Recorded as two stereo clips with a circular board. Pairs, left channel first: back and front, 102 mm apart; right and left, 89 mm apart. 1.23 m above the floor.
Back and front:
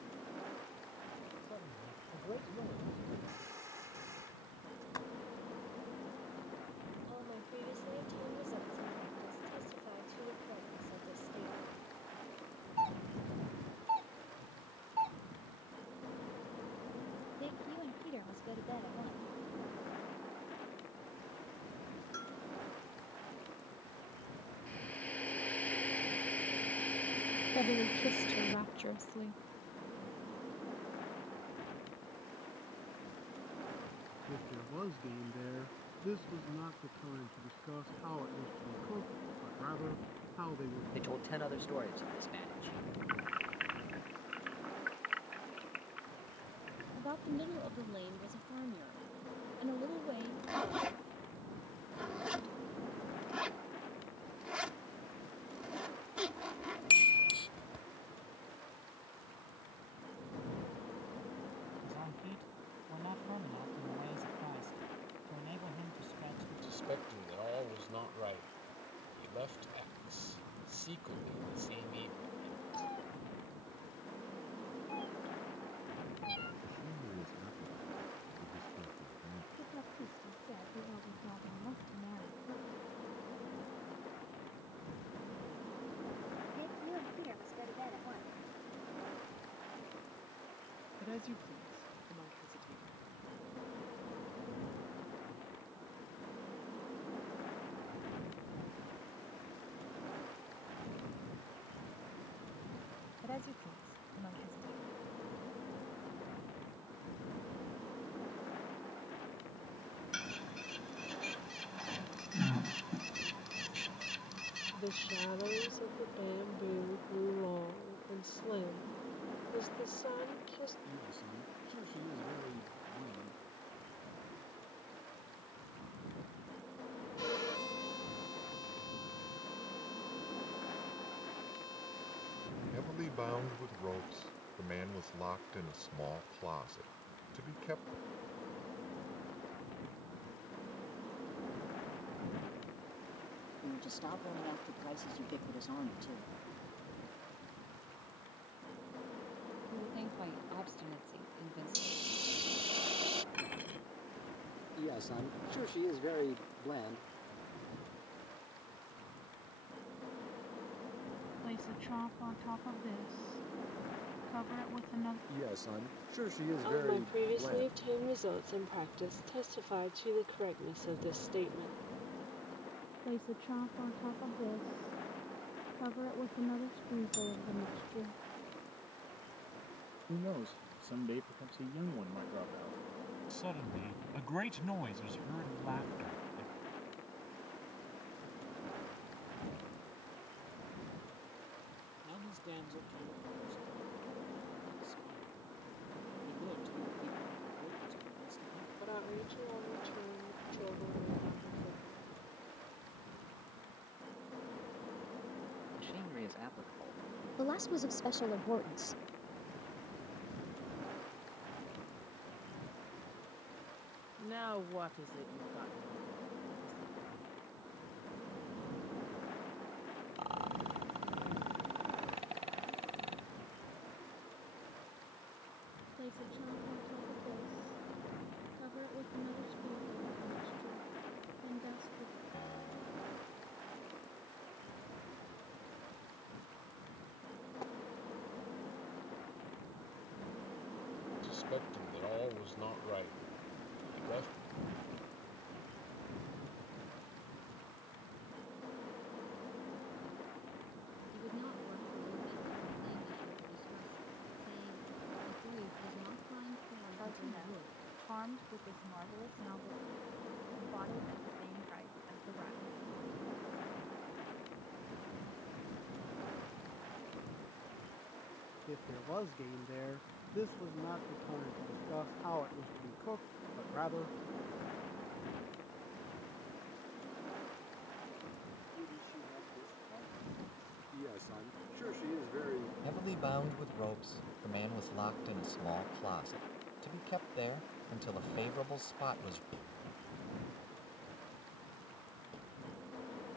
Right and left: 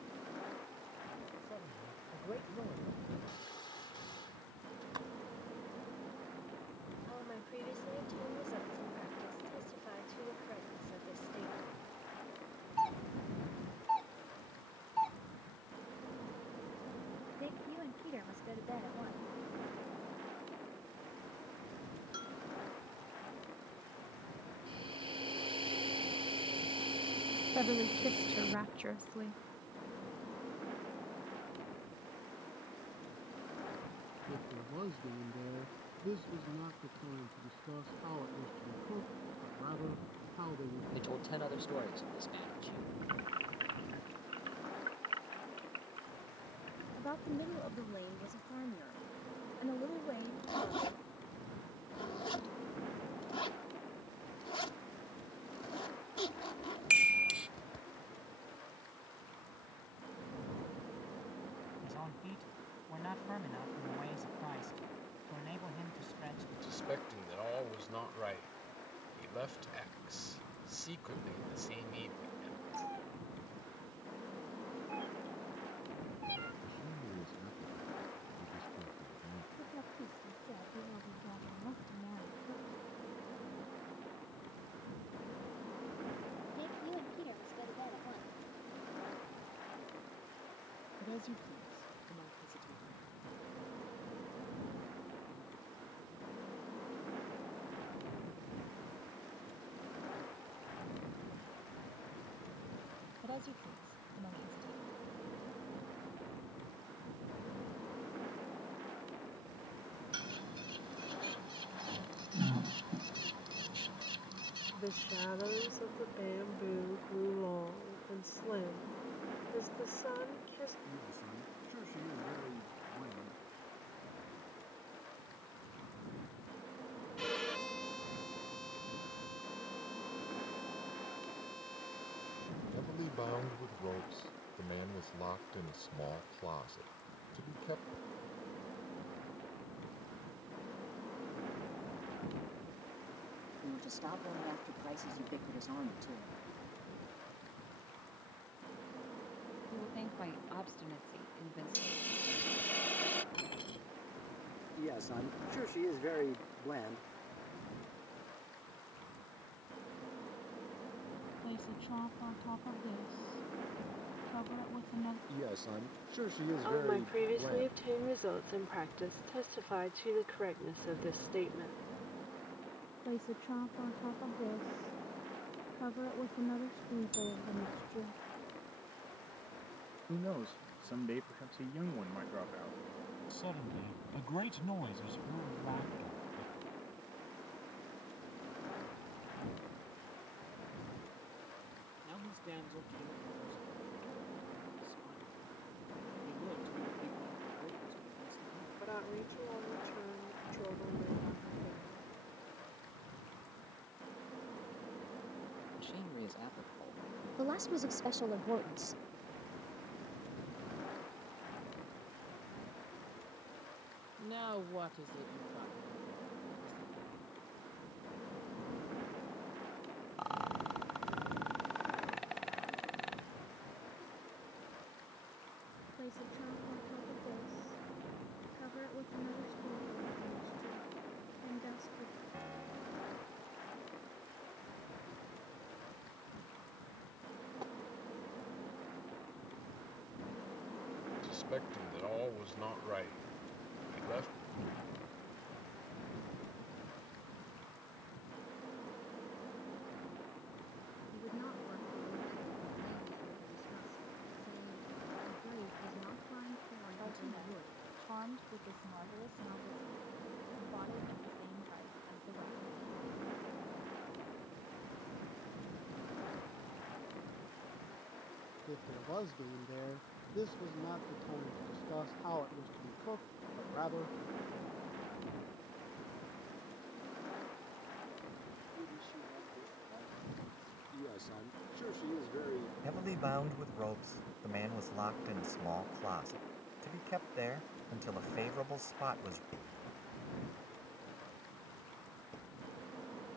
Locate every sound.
1.4 s a man speaking: 150° right
3.3 s a gunshot: 60° right
4.9 s a splash: 125° left
7.1 s a woman speaking: 10° right
12.8 s a doorbell: 10° right
17.4 s a woman speaking: 150° left
22.1 s a bell: 120° left
24.7 s a hair dryer: 105° left
27.6 s a woman speaking: 165° left
34.3 s a man speaking: 75° left
40.9 s a man speaking: 110° right
43.0 s keys jangling: 75° left
47.0 s a woman speaking: 35° right
50.2 s a zipper: 80° right
56.9 s a chime: 165° left
61.8 s a man speaking: straight ahead
66.6 s a man speaking: straight ahead
72.7 s a cat meowing: 150° left
76.6 s a man speaking: 60° right
79.6 s a woman speaking: 130° right
86.6 s a woman speaking: 65° right
91.0 s a woman speaking: 80° right
103.2 s a woman speaking: 110° left
110.1 s a bird: 85° left
114.7 s a woman speaking: 155° right
120.8 s a man speaking: 30° left
127.2 s a violin: 170° right
132.7 s a man speaking: 80° right
137.9 s ticking: 5° right
143.6 s a man speaking: 140° left
149.7 s a woman speaking: 15° right
151.7 s a hiss: 20° right
153.3 s cutlery clinking: 75° right
154.8 s a man speaking: 145° right
161.4 s a woman speaking: 100° right
165.3 s a man speaking: 55° left
166.6 s a woman speaking: 20° left
173.1 s a woman speaking: 140° right
177.1 s a bell: 90° left
180.1 s a man speaking: 15° left
183.3 s a man speaking: 100° right
192.0 s a man speaking: 20° left
198.8 s a woman speaking: 150° right
205.8 s a man speaking: 75° right
207.4 s a woman speaking: 130° left
214.2 s a woman speaking: 70° left
220.2 s a rattle: 5° right
226.0 s a woman speaking: 40° right
232.3 s a piano: 150° left
237.6 s tapping: 130° left
241.2 s a man speaking: 170° left
251.1 s a woman speaking: 35° right
256.9 s a woman speaking: 75° left
268.7 s a man speaking: 115° right
278.7 s a woman speaking: 120° left
280.9 s a man speaking: 65° right
282.8 s a man speaking: 150° left
289.5 s a thud: 30° right